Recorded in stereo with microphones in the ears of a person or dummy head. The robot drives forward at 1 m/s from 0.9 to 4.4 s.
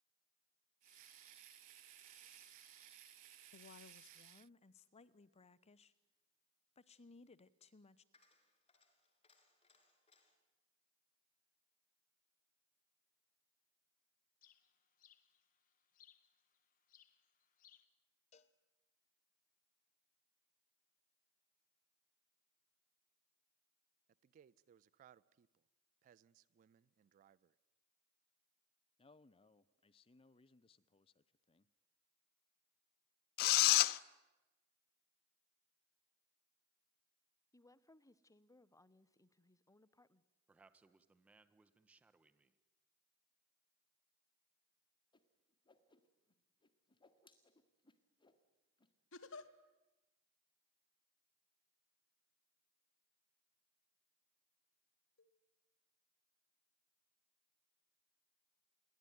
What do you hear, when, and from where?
3.5 s a woman speaking: 55° left (ahead or behind), 0.6 m; by 8.0 s 30° left (ahead or behind), 0.9 m
8.1 s a dropped coin: 40° left (ahead or behind), 3 m
14.4 s a bird: 50° left (ahead or behind), 2 m
18.3 s a cowbell: 40° left (ahead or behind), 1.1 m
24.1 s a man speaking: 40° right (ahead or behind), 0.9 m
29.0 s a man speaking: 35° left (ahead or behind), 0.8 m
33.4 s a drill: 60° left (ahead or behind), 0.6 m
37.5 s a woman speaking: 15° left (ahead or behind), 0.8 m
40.5 s a man speaking: 5° right (ahead or behind), 1.6 m
45.1 s a whoosh: 25° left (ahead or behind), 1.8 m
49.1 s a giggle: 75° left (ahead or behind), 1.6 m
55.2 s a cowbell: 65° left (ahead or behind), 2.5 m